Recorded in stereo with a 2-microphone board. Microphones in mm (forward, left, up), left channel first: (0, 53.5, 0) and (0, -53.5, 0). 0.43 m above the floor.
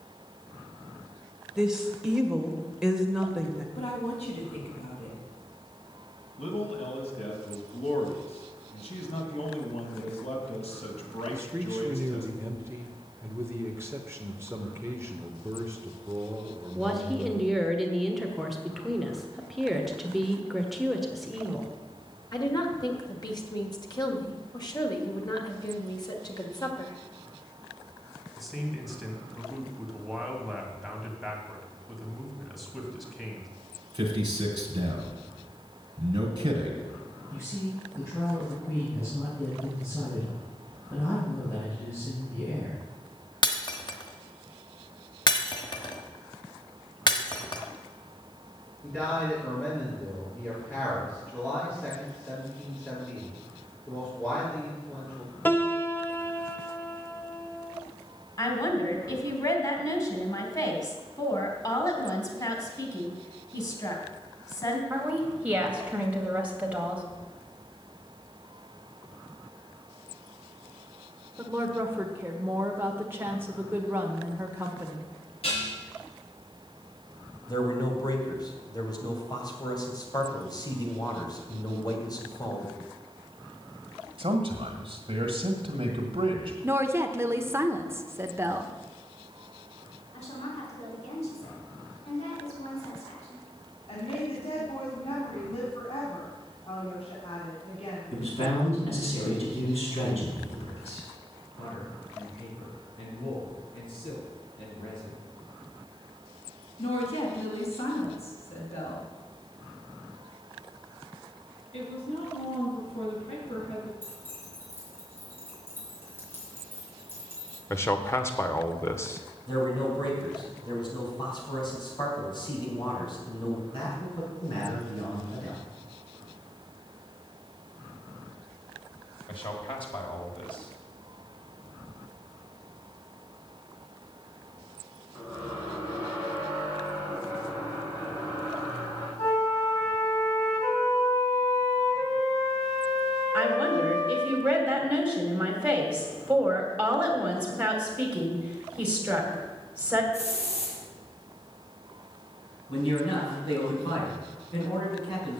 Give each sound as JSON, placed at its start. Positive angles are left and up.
{"t": 1.6, "sound": "a woman speaking", "side_deg": -5, "distance_m": 1.7}
{"t": 3.8, "sound": "a woman speaking", "side_deg": 75, "distance_m": 4.5}
{"t": 6.4, "sound": "a man speaking", "side_deg": 75, "distance_m": 2.5}
{"t": 11.3, "sound": "a man speaking", "side_deg": -25, "distance_m": 1.0}
{"t": 16.8, "sound": "a woman speaking", "side_deg": 0, "distance_m": 1.3}
{"t": 22.3, "sound": "a woman speaking", "side_deg": 40, "distance_m": 1.6}
{"t": 28.4, "sound": "a man speaking", "side_deg": 0, "distance_m": 2.5}
{"t": 33.9, "sound": "a man speaking", "side_deg": -50, "distance_m": 1.4}
{"t": 37.3, "sound": "a woman speaking", "side_deg": 30, "distance_m": 5.0}
{"t": 43.4, "sound": "breaking glass", "side_deg": 45, "distance_m": 1.2}
{"t": 48.8, "sound": "a man speaking", "side_deg": 20, "distance_m": 6.0}
{"t": 55.5, "sound": "a piano", "side_deg": 20, "distance_m": 1.0}
{"t": 58.4, "sound": "a woman speaking", "side_deg": 40, "distance_m": 2.5}
{"t": 64.9, "sound": "a woman speaking", "side_deg": -15, "distance_m": 2.0}
{"t": 71.4, "sound": "a woman speaking", "side_deg": -20, "distance_m": 1.4}
{"t": 75.4, "sound": "dishes clattering", "side_deg": 65, "distance_m": 6.0}
{"t": 77.5, "sound": "a man speaking", "side_deg": 40, "distance_m": 2.5}
{"t": 84.2, "sound": "a man speaking", "side_deg": -55, "distance_m": 1.6}
{"t": 86.6, "sound": "a woman speaking", "side_deg": -25, "distance_m": 0.8}
{"t": 90.1, "sound": "a woman speaking", "side_deg": 75, "distance_m": 5.0}
{"t": 93.9, "sound": "a woman speaking", "side_deg": 60, "distance_m": 2.5}
{"t": 98.1, "sound": "a man speaking", "side_deg": 70, "distance_m": 5.0}
{"t": 101.6, "sound": "a man speaking", "side_deg": 55, "distance_m": 6.0}
{"t": 106.8, "sound": "a woman speaking", "side_deg": 75, "distance_m": 3.5}
{"t": 111.7, "sound": "a woman speaking", "side_deg": 70, "distance_m": 6.0}
{"t": 114.0, "sound": "keys jangling", "side_deg": 20, "distance_m": 4.5}
{"t": 117.7, "sound": "a man speaking", "side_deg": 25, "distance_m": 0.9}
{"t": 119.5, "sound": "a man speaking", "side_deg": 45, "distance_m": 4.0}
{"t": 123.7, "sound": "a man speaking", "side_deg": 50, "distance_m": 5.5}
{"t": 129.3, "sound": "a man speaking", "side_deg": 50, "distance_m": 1.8}
{"t": 135.1, "sound": "a squeak", "side_deg": 30, "distance_m": 6.0}
{"t": 139.2, "sound": "a flute", "side_deg": 70, "distance_m": 3.0}
{"t": 143.3, "sound": "a woman speaking", "side_deg": -15, "distance_m": 2.5}
{"t": 150.1, "sound": "a hiss", "side_deg": 75, "distance_m": 3.0}
{"t": 152.7, "sound": "a man speaking", "side_deg": 50, "distance_m": 5.5}